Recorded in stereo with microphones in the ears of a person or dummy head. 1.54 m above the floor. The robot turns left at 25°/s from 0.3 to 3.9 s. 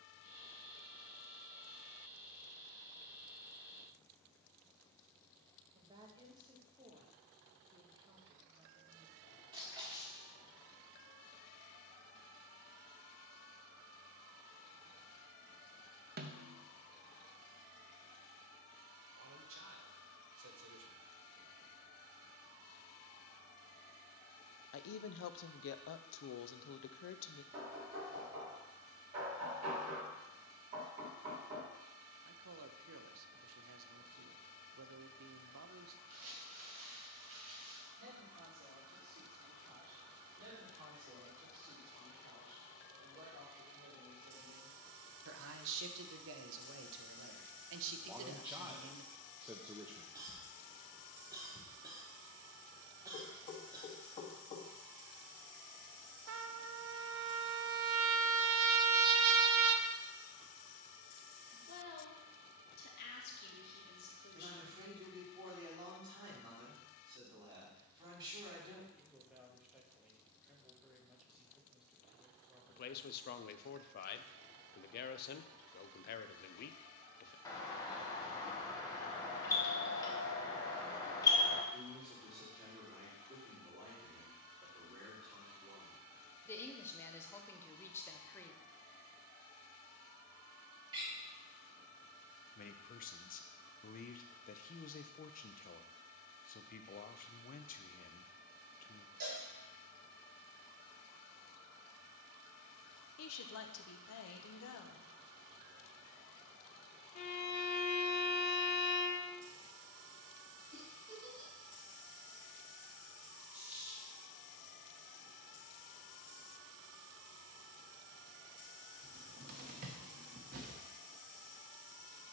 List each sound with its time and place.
5.8 s a woman speaking: 20° right (ahead or behind), 1.7 m
9.5 s a splash: 15° right (ahead or behind), 1.3 m
16.2 s a snare drum: 50° right (ahead or behind), 0.7 m
19.1 s a man speaking: 70° right (ahead or behind), 1.3 m
24.7 s a woman speaking: 70° left (ahead or behind), 0.6 m
27.5 s knocking: 35° right (ahead or behind), 4 m
32.2 s a man speaking: 75° right (ahead or behind), 0.8 m
36.1 s crumpling: 40° right (ahead or behind), 3 m
38.0 s a man speaking: 50° right (ahead or behind), 3.5 m
40.4 s a man speaking: 45° right (ahead or behind), 4.5 m
45.2 s a man speaking: 65° right (ahead or behind), 1.0 m
48.0 s a man speaking: 5° right (ahead or behind), 0.7 m
50.1 s a cough: 15° right (ahead or behind), 1.4 m
53.1 s knocking: 45° left (ahead or behind), 1.9 m
56.3 s a trumpet: 65° right (ahead or behind), 0.6 m
61.5 s a woman speaking: 55° left (ahead or behind), 2.5 m
64.3 s a man speaking: 25° right (ahead or behind), 5 m
69.0 s a man speaking: centre (ahead or behind), 1.8 m
72.7 s a man speaking: 55° left (ahead or behind), 0.7 m
77.5 s a doorbell: 15° left (ahead or behind), 1.8 m
81.7 s a man speaking: 25° right (ahead or behind), 3.5 m
86.5 s a woman speaking: 15° left (ahead or behind), 1.0 m
90.9 s a door slam: 25° right (ahead or behind), 2.5 m
92.5 s a man speaking: 35° left (ahead or behind), 0.6 m
99.2 s a cowbell: 50° right (ahead or behind), 4 m
103.2 s a woman speaking: 75° left (ahead or behind), 1.0 m
107.2 s a violin: 45° left (ahead or behind), 1.2 m
110.7 s a giggle: 25° right (ahead or behind), 5 m
113.5 s a dropped coin: 5° right (ahead or behind), 1.9 m
119.0 s a cupboard door: 40° right (ahead or behind), 1.2 m